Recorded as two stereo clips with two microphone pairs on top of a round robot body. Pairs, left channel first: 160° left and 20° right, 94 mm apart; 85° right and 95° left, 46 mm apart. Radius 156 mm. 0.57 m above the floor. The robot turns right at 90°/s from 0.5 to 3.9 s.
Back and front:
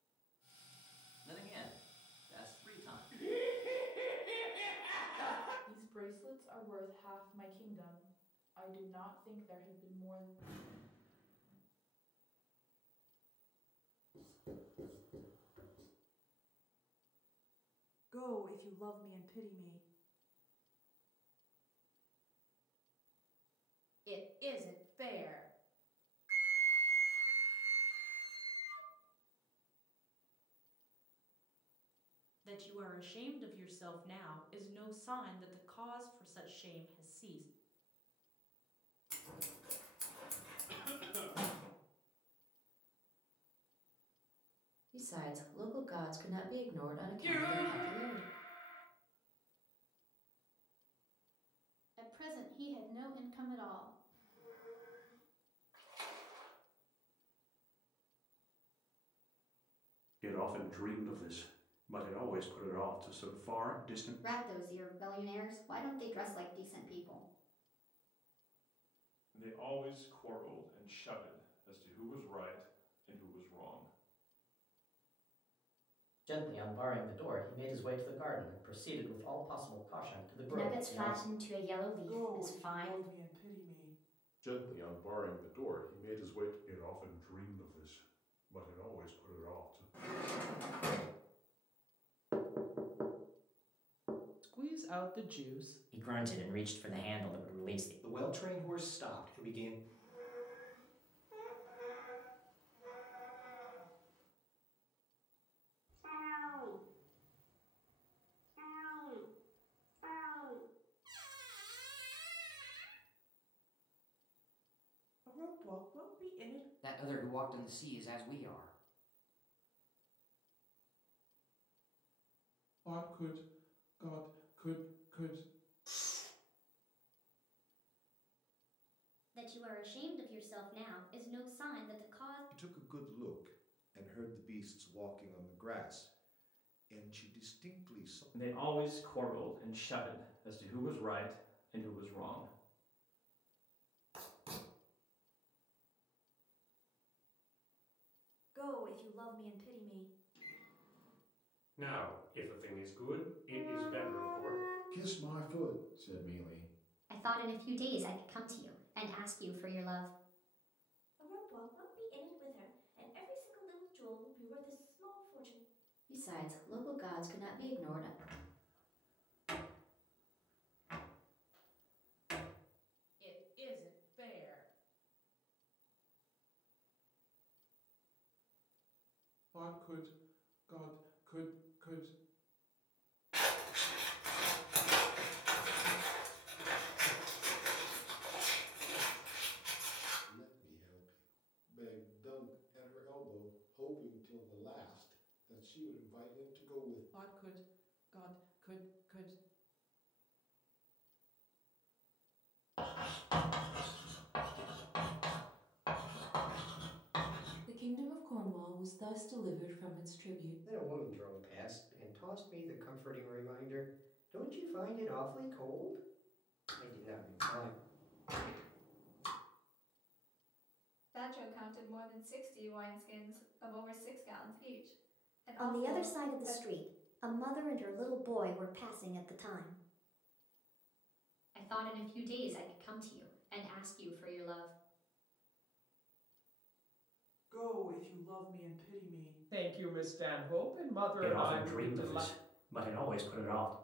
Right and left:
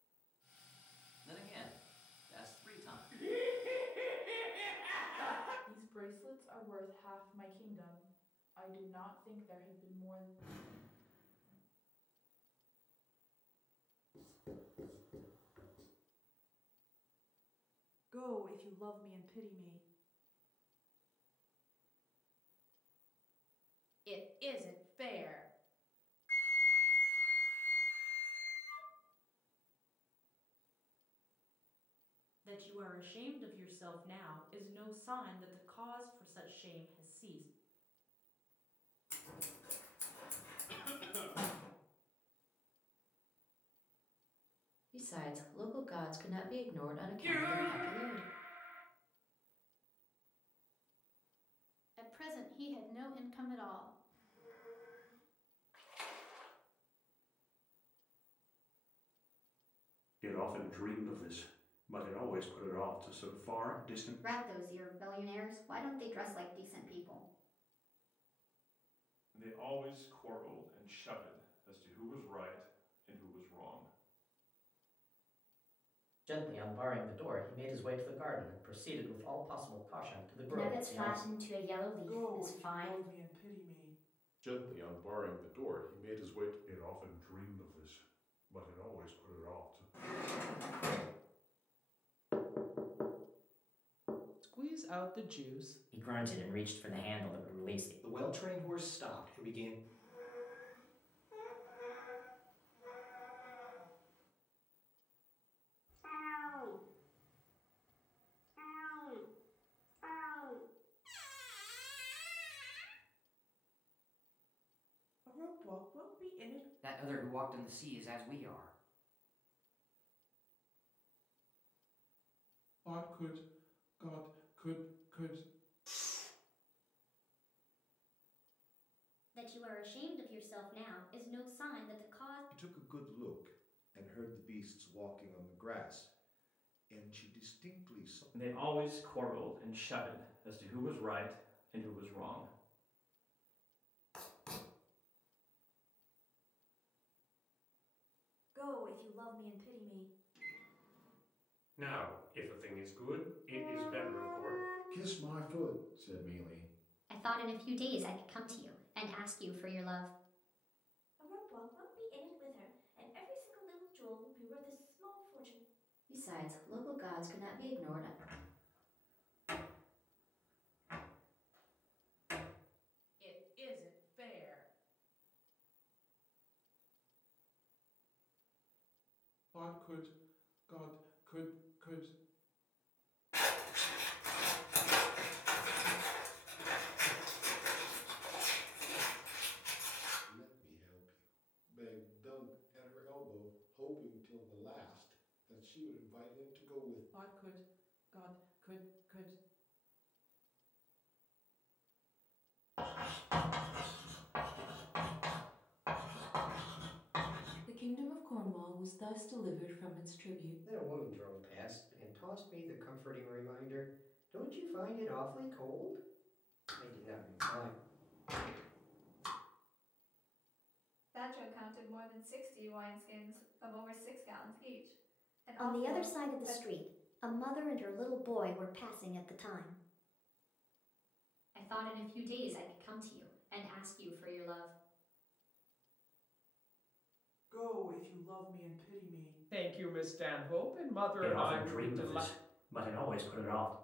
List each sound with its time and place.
1.2 s a man speaking: 130° right, 1.1 m; by 3.0 s 30° left, 1.1 m
3.1 s laughter: 75° left, 1.5 m; by 5.6 s 145° left, 1.5 m
5.7 s a woman speaking: 110° right, 1.6 m
10.4 s an explosion: 135° right, 1.5 m
14.1 s writing: 5° left, 0.9 m
18.1 s a woman speaking: 150° left, 0.6 m
24.1 s a woman speaking: 5° left, 0.8 m
26.3 s a flute: 80° right, 0.6 m
32.5 s a woman speaking: 60° left, 0.8 m
39.1 s scissors: 105° right, 1.3 m
40.7 s a cough: 85° right, 0.9 m
44.9 s a woman speaking: 45° right, 0.9 m
47.2 s singing: 125° left, 0.9 m
52.0 s a woman speaking: 5° right, 0.8 m
54.1 s a squeak: 155° right, 0.7 m
55.7 s a splash: 10° left, 1.0 m
60.2 s a man speaking: 100° right, 0.8 m
64.2 s a woman speaking: 155° left, 1.0 m
69.3 s a man speaking: 175° left, 1.0 m
76.3 s a man speaking: 165° left, 1.4 m
80.5 s a woman speaking: 115° right, 1.6 m
82.1 s a woman speaking: 55° right, 1.0 m
84.4 s a man speaking: 160° right, 0.9 m
86.7 s a man speaking: 155° left, 1.5 m
89.9 s a drawer: 130° right, 0.7 m
92.3 s knocking: 65° right, 0.6 m
94.4 s a woman speaking: 20° left, 0.6 m
95.9 s a man speaking: 115° right, 0.8 m
98.0 s a man speaking: 125° right, 1.1 m
99.8 s a squeak: 115° right, 0.6 m
105.9 s a cat meowing: 10° right, 0.7 m
111.0 s a squeak: 10° right, 0.6 m
115.3 s a woman speaking: 30° left, 0.9 m
116.8 s a man speaking: 145° left, 0.7 m
122.8 s a woman speaking: 150° right, 1.3 m
125.9 s breathing: 160° right, 0.9 m
129.3 s a woman speaking: 85° right, 0.8 m
132.5 s a man speaking: 105° right, 0.6 m
138.3 s a man speaking: 125° left, 0.8 m
144.1 s writing: 15° right, 1.0 m
148.6 s a woman speaking: 75° left, 0.9 m
150.3 s a microwave: straight behind, 0.7 m
151.8 s a man speaking: straight behind, 1.7 m
153.5 s a flute: 90° left, 1.0 m
154.9 s a man speaking: straight behind, 1.1 m
157.1 s a woman speaking: 15° left, 0.8 m
161.2 s a woman speaking: 170° left, 1.3 m
166.1 s a woman speaking: 95° left, 1.0 m
168.2 s a cupboard door: 60° left, 0.5 m
173.2 s a woman speaking: 160° right, 1.4 m
179.5 s a woman speaking: 45° right, 0.9 m
183.3 s scissors: 105° right, 0.6 m
190.3 s a man speaking: 170° left, 1.4 m
197.1 s a woman speaking: 65° left, 0.9 m
202.8 s writing: 115° left, 0.5 m
207.7 s a woman speaking: 55° right, 1.0 m
210.7 s a man speaking: 115° right, 1.5 m
216.7 s a clap: straight behind, 1.3 m
218.3 s a gunshot: 25° right, 1.5 m
221.1 s a woman speaking: 100° left, 1.1 m
225.6 s a woman speaking: 70° right, 0.7 m
231.6 s a woman speaking: 80° left, 1.3 m
237.5 s a woman speaking: 110° right, 1.3 m
239.5 s a woman speaking: 15° left, 0.9 m
241.2 s a man speaking: 115° right, 1.6 m